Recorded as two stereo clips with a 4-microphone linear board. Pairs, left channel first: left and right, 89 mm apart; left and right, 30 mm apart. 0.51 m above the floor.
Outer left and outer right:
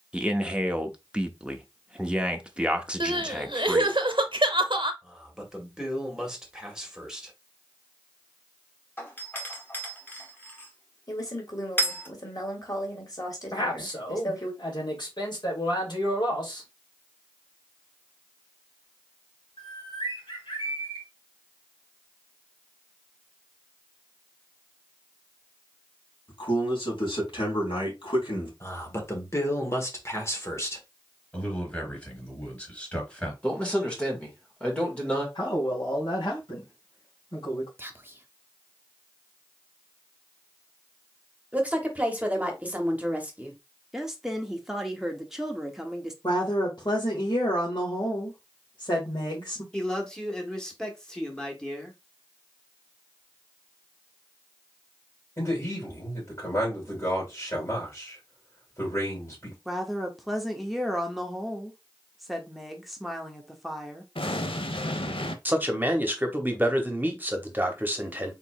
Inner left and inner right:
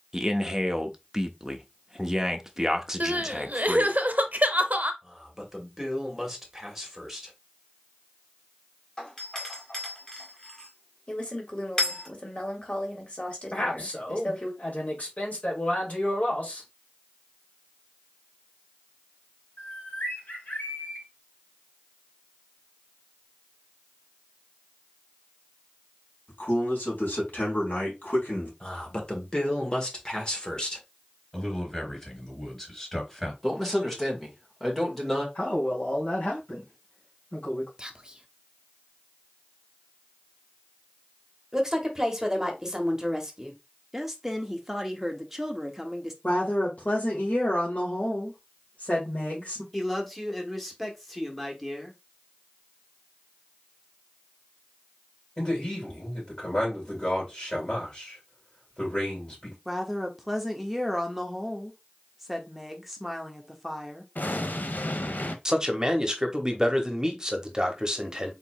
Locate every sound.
0.1 s a man speaking: 10° right (ahead or behind), 0.7 m
3.0 s crying: 70° right (ahead or behind), 0.7 m
5.0 s a man speaking: 10° right (ahead or behind), 1.9 m
9.0 s a doorbell: 25° left (ahead or behind), 1.6 m
11.1 s a woman speaking: 45° left (ahead or behind), 2 m
13.5 s a man speaking: 60° left (ahead or behind), 2.5 m
19.6 s a bird: 70° left (ahead or behind), 2.0 m
26.3 s a man speaking: 75° left (ahead or behind), 3 m
28.6 s a man speaking: 30° left (ahead or behind), 1.6 m
31.3 s a man speaking: 15° left (ahead or behind), 3.5 m
33.4 s a man speaking: 10° left (ahead or behind), 1.9 m
35.4 s a man speaking: 60° left (ahead or behind), 2.5 m
37.8 s whispering: 25° right (ahead or behind), 0.8 m
41.5 s a woman speaking: 15° right (ahead or behind), 1.2 m
43.9 s a woman speaking: 5° right (ahead or behind), 1.0 m
46.2 s a woman speaking: 60° left (ahead or behind), 2 m
49.7 s a man speaking: 10° left (ahead or behind), 1.2 m
55.4 s a man speaking: 30° left (ahead or behind), 3 m
59.6 s a woman speaking: centre (ahead or behind), 1.0 m
64.2 s an explosion: 80° left, 0.6 m
65.5 s a man speaking: 20° right (ahead or behind), 1.1 m